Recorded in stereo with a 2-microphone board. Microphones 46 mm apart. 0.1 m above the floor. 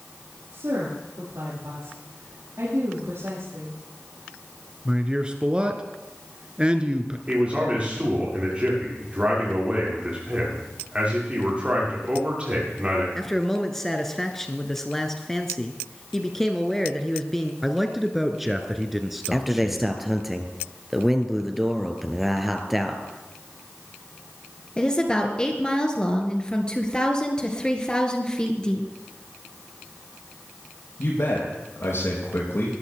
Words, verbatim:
Sir, replied Bast, I do precisely. My dear Spilett, and you... He was on his stool in a jiffy, driving away with his pen, as if he were trying to overtake Nina. After a moment's satisfaction with this last fancy, he became aware that he was being... I liked it about Jeff that he didn't stop. After they stopped hunting, the wind blew the door open and I hopped out. It is about eight miles long and from two thousand to three thousand feet deep. You bet, I said quickly.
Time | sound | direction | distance
0.5 | a woman speaking | 80° right | 6.5 m
4.8 | a man speaking | 25° right (ahead or behind) | 1.3 m
7.3 | a man speaking | 25° right (ahead or behind) | 7.5 m
13.2 | a man speaking | 10° left (ahead or behind) | 1.3 m
17.6 | a man speaking | 5° right (ahead or behind) | 1.1 m
19.3 | a man speaking | centre (ahead or behind) | 1.5 m
24.8 | a woman speaking | 20° left (ahead or behind) | 2 m
31.0 | a man speaking | 70° left (ahead or behind) | 4 m